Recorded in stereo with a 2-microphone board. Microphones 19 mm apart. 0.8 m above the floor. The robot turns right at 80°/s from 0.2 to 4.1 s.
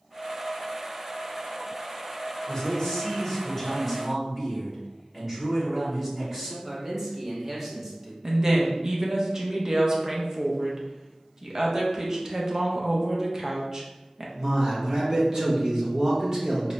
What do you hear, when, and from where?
2.5 s a man speaking: 70° left, 1.9 m; by 6.5 s 160° right, 1.9 m
6.6 s a man speaking: 25° right (ahead or behind), 0.9 m
8.2 s a woman speaking: 35° right (ahead or behind), 0.6 m
14.4 s a man speaking: 45° right (ahead or behind), 0.8 m